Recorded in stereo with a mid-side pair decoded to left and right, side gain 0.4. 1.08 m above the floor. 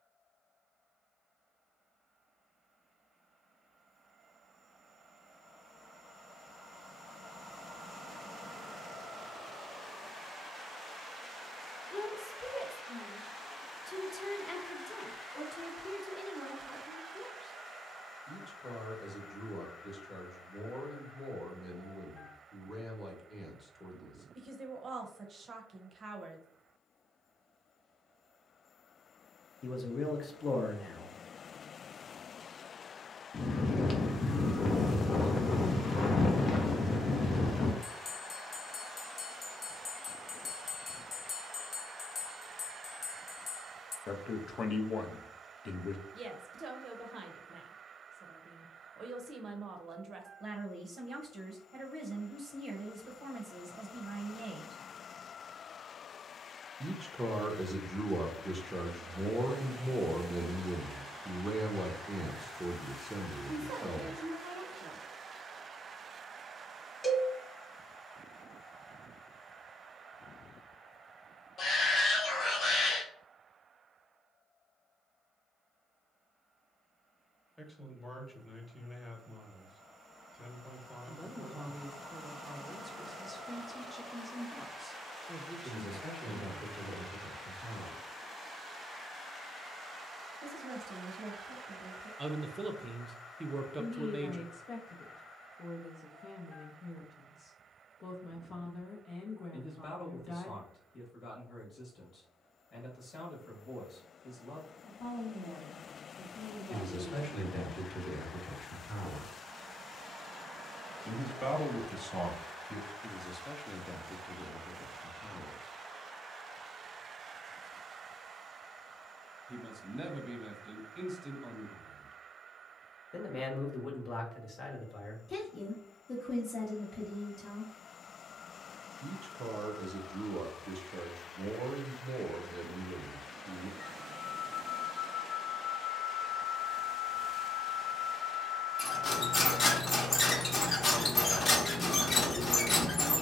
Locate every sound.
11.9 s a woman speaking: 30° left, 0.9 m
18.3 s a man speaking: 30° left, 1.0 m
24.4 s a woman speaking: 50° right, 0.7 m
29.6 s a man speaking: 45° left, 0.6 m
33.3 s snoring: 50° left, 0.6 m
37.8 s a bell: 40° left, 0.7 m
44.1 s a man speaking: 55° left, 0.5 m
46.1 s a woman speaking: 60° right, 0.6 m
50.4 s a woman speaking: 55° right, 0.7 m
56.8 s a man speaking: 20° right, 0.6 m
63.5 s a woman speaking: 70° right, 0.6 m
67.0 s a cowbell: 30° left, 1.1 m
71.6 s a shout: 55° left, 0.9 m
77.6 s a man speaking: 10° left, 1.0 m
81.0 s a woman speaking: 5° right, 0.6 m
85.6 s a man speaking: 70° left, 1.1 m
90.4 s a woman speaking: 65° right, 0.7 m
92.2 s a man speaking: 25° right, 0.5 m
93.8 s a woman speaking: 55° left, 0.5 m
99.5 s a man speaking: 50° left, 1.0 m
104.8 s a woman speaking: 70° left, 0.8 m
106.7 s a man speaking: 65° left, 1.1 m
111.0 s a man speaking: 5° left, 1.1 m
113.0 s a man speaking: 20° left, 0.6 m
119.5 s a man speaking: 25° right, 0.8 m
123.1 s a man speaking: 50° left, 0.9 m
125.3 s a woman speaking: 50° left, 0.8 m
129.0 s a man speaking: 65° right, 0.6 m
133.8 s a flute: 50° left, 0.7 m
138.8 s cutlery clinking: 35° left, 0.9 m